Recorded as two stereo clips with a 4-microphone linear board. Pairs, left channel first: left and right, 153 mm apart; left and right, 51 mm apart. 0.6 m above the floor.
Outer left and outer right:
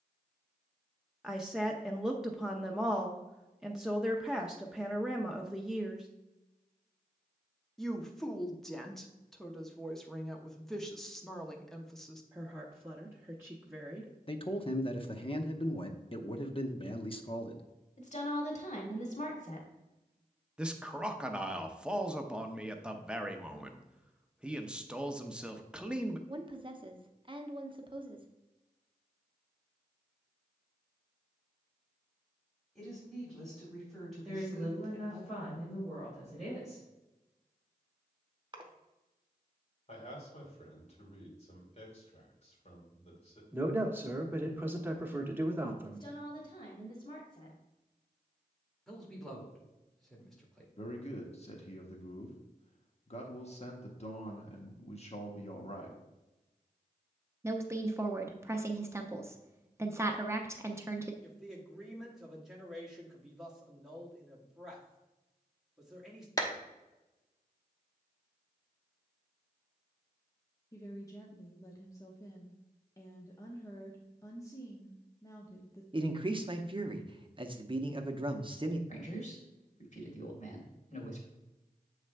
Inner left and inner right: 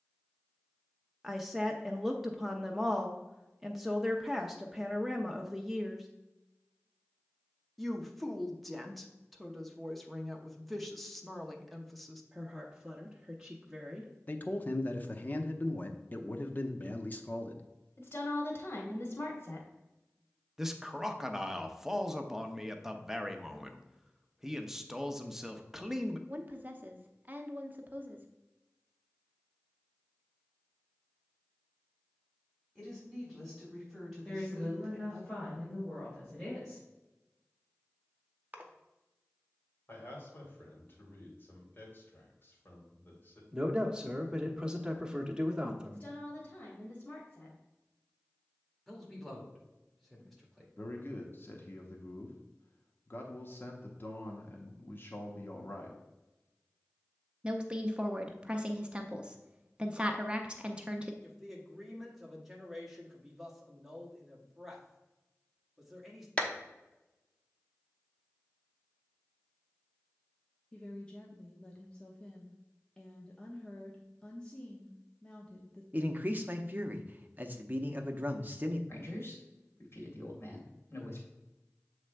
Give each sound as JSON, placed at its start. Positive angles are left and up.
{"t": 1.2, "sound": "a woman speaking", "side_deg": -5, "distance_m": 0.6}
{"t": 7.8, "sound": "a woman speaking", "side_deg": 0, "distance_m": 0.7}
{"t": 12.3, "sound": "a woman speaking", "side_deg": -15, "distance_m": 0.8}
{"t": 14.3, "sound": "a man speaking", "side_deg": 35, "distance_m": 0.6}
{"t": 18.0, "sound": "a woman speaking", "side_deg": 50, "distance_m": 1.6}
{"t": 20.6, "sound": "a man speaking", "side_deg": -5, "distance_m": 0.6}
{"t": 26.3, "sound": "a woman speaking", "side_deg": -35, "distance_m": 0.7}
{"t": 32.8, "sound": "a woman speaking", "side_deg": 0, "distance_m": 3.0}
{"t": 34.2, "sound": "a woman speaking", "side_deg": -5, "distance_m": 3.0}
{"t": 38.5, "sound": "a splash", "side_deg": -30, "distance_m": 0.8}
{"t": 39.9, "sound": "a man speaking", "side_deg": 45, "distance_m": 2.5}
{"t": 43.5, "sound": "a man speaking", "side_deg": -15, "distance_m": 1.0}
{"t": 45.9, "sound": "a woman speaking", "side_deg": 35, "distance_m": 1.5}
{"t": 48.9, "sound": "a man speaking", "side_deg": 0, "distance_m": 1.9}
{"t": 50.8, "sound": "a man speaking", "side_deg": 45, "distance_m": 1.0}
{"t": 57.4, "sound": "a woman speaking", "side_deg": -20, "distance_m": 0.6}
{"t": 61.2, "sound": "a man speaking", "side_deg": -5, "distance_m": 1.4}
{"t": 66.4, "sound": "a clap", "side_deg": 25, "distance_m": 0.9}
{"t": 70.7, "sound": "a woman speaking", "side_deg": 20, "distance_m": 0.9}
{"t": 75.9, "sound": "a man speaking", "side_deg": -35, "distance_m": 0.7}
{"t": 78.9, "sound": "a man speaking", "side_deg": 55, "distance_m": 2.0}